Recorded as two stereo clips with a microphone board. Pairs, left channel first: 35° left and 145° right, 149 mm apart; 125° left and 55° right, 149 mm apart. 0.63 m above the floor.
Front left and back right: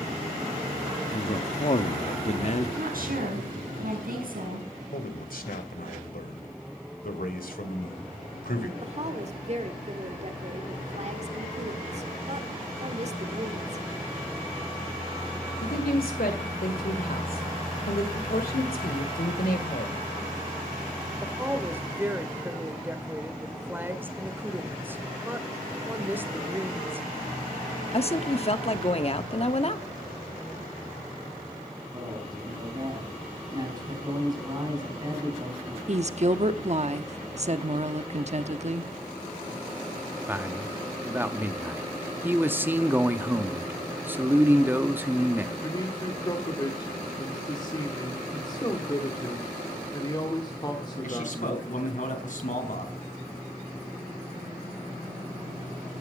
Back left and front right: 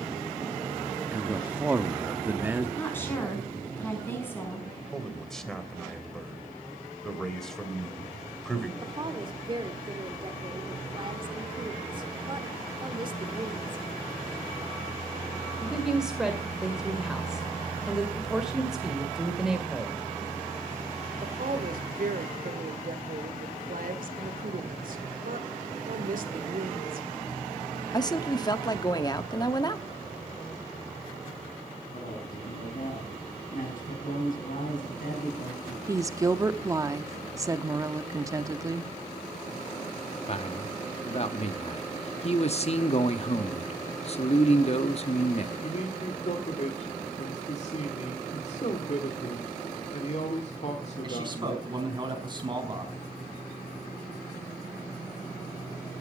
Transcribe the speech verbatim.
And the horror of the man. I'm not sure. I think so. Only what Snap and I have heard. The rays from proving. The hall was very prettily decorated with flags and foods, but I missed the greens. The good news spread quickly through the house, and with proportionate speed through the neighborhood. The hall was very prettily decorated with flags and accoutrements, but I missed the greens. I simply felt like going out, and I went out. He's Gilbert Blythe, said Marilla contentedly. Finally, about midnight, he was seen going home, saluting those whom he met. Dmitri Prokofich came to see me. He's so good of him, and he always talks about. As she spoke, the woman held up a small bottle.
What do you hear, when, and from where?
1.1 s a man speaking: 20° left, 1.2 m
2.8 s a woman speaking: 160° right, 6.5 m
4.9 s a man speaking: 40° left, 3 m
8.8 s a woman speaking: 110° right, 1.9 m
15.6 s a woman speaking: 30° left, 2 m
21.2 s a woman speaking: 70° right, 2 m
27.9 s a woman speaking: 70° left, 1.1 m
31.9 s a man speaking: 150° left, 5 m
35.9 s a woman speaking: 120° right, 1.0 m
40.3 s a man speaking: 140° left, 1.0 m
45.6 s a man speaking: 90° left, 1.9 m
51.0 s a man speaking: 5° left, 4.5 m